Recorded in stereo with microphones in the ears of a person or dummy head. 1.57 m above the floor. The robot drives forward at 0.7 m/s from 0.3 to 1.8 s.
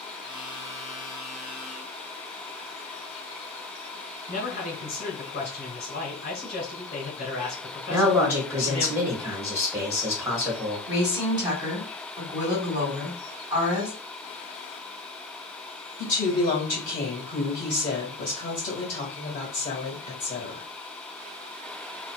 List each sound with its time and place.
4.3 s a man speaking: 55° left (ahead or behind), 1.2 m
7.9 s a man speaking: 5° right (ahead or behind), 1.2 m
10.9 s a woman speaking: 15° right (ahead or behind), 1.5 m
16.0 s a woman speaking: 30° left (ahead or behind), 1.3 m